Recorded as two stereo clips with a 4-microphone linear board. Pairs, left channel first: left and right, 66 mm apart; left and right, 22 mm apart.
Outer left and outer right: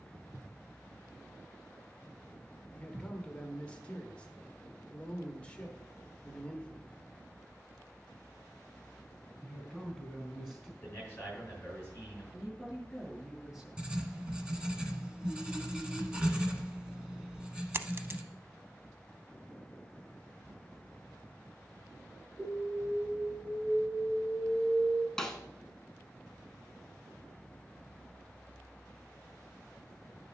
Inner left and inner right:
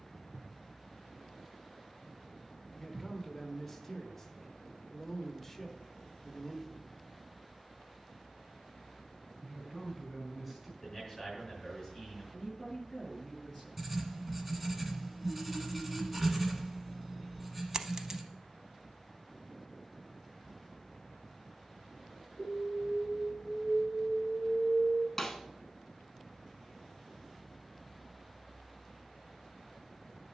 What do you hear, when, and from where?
0.1 s footsteps: 25° right (ahead or behind), 1.5 m; by 3.1 s 60° right (ahead or behind), 3 m
2.7 s a man speaking: 15° left (ahead or behind), 1.4 m
9.4 s a man speaking: 5° right (ahead or behind), 4 m
10.8 s a man speaking: 10° left (ahead or behind), 5 m
12.3 s a woman speaking: 5° right (ahead or behind), 5 m
13.8 s writing: 10° right (ahead or behind), 1.7 m
17.7 s a dropped coin: 35° right (ahead or behind), 0.5 m
22.4 s an alarm: 15° right (ahead or behind), 3 m
25.2 s a snare drum: 10° left (ahead or behind), 1.2 m